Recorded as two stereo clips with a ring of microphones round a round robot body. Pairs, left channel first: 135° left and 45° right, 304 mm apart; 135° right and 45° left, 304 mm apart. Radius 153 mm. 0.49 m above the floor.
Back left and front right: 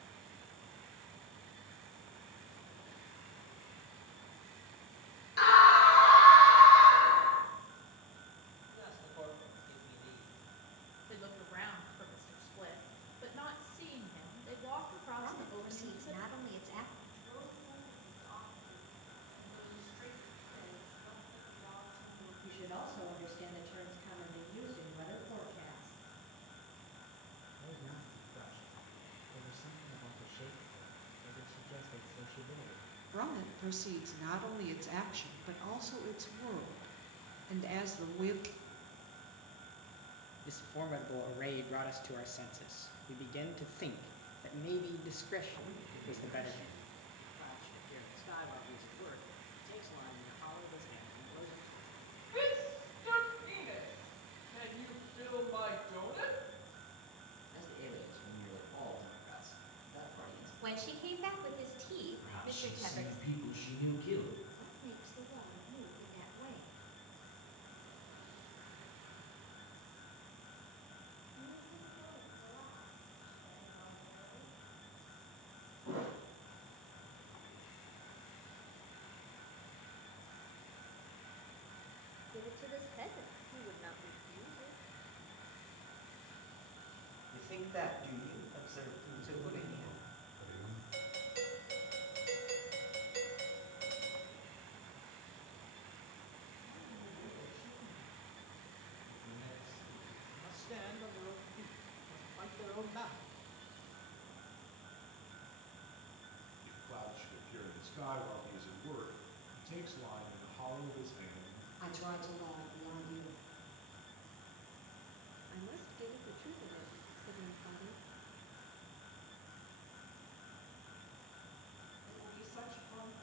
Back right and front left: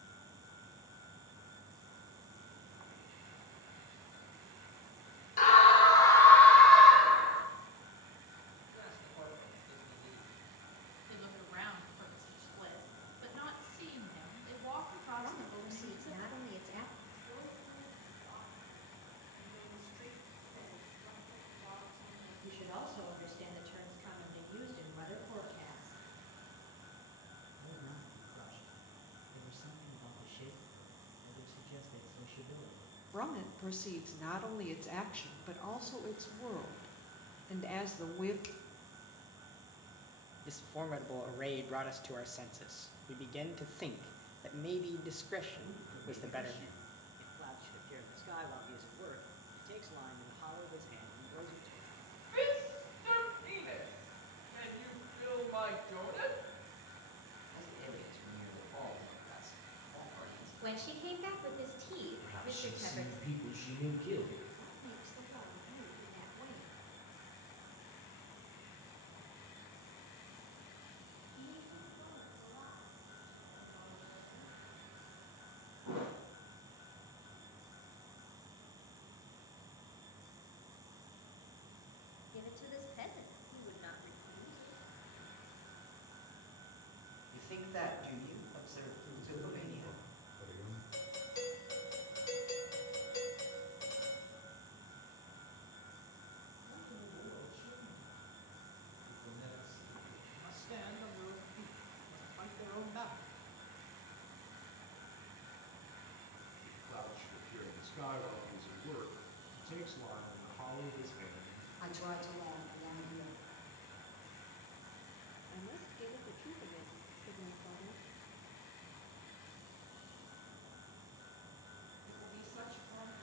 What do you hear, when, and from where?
5.4 s a scream: 175° left, 0.8 m; by 7.4 s 135° left, 1.9 m
8.7 s a man speaking: 55° left, 3.5 m
11.1 s a woman speaking: 55° left, 2 m
15.2 s a woman speaking: 20° right, 1.6 m
17.0 s a woman speaking: 50° left, 3.5 m
22.4 s a woman speaking: 75° left, 3.5 m
27.6 s a man speaking: 55° left, 1.6 m
33.1 s a woman speaking: 50° right, 0.9 m
38.4 s a finger snap: 100° right, 1.1 m
40.5 s a man speaking: 135° left, 0.7 m
45.5 s a man speaking: 115° left, 3 m
47.2 s a man speaking: 100° left, 1.0 m
52.3 s a shout: 60° left, 4 m
57.5 s a man speaking: 70° left, 3.5 m
60.6 s a woman speaking: 10° right, 1.7 m
62.2 s a man speaking: 125° left, 1.6 m
64.5 s a woman speaking: 70° left, 1.8 m
71.3 s a woman speaking: 55° left, 2.5 m
75.8 s a thud: 80° left, 5 m
82.3 s a woman speaking: 130° right, 0.9 m
87.3 s a woman speaking: 40° left, 2.5 m
89.0 s a man speaking: 30° right, 2 m
90.9 s a doorbell: 65° right, 1.8 m
96.7 s a man speaking: 105° left, 4.5 m
100.3 s a man speaking: 45° left, 1.2 m
106.6 s a man speaking: 30° left, 3 m
111.8 s a woman speaking: 175° left, 2 m
115.5 s a woman speaking: 80° right, 1.0 m
122.1 s a woman speaking: 105° left, 5 m